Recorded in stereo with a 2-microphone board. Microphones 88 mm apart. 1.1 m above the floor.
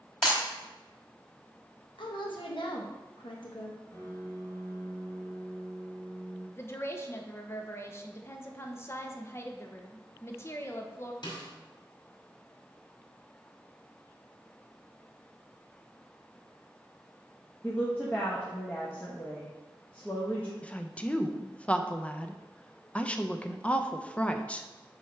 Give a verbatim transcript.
I'll answer it now, cried the girl. The duration of the reverberation depends upon the size and height of the room, material of floor... He looked about in an absent way, slowly... If I do, thought the lad, I shall look an awful fright.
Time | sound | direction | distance
0.2 | breaking glass | centre (ahead or behind) | 3 m
2.0 | a woman speaking | 65° left (ahead or behind) | 1.4 m
3.9 | a piano | 35° left (ahead or behind) | 3 m
6.6 | a woman speaking | 30° left (ahead or behind) | 0.8 m
11.2 | a snare drum | 60° left (ahead or behind) | 2 m
17.6 | a woman speaking | 20° left (ahead or behind) | 1.1 m
20.6 | a woman speaking | 15° left (ahead or behind) | 0.6 m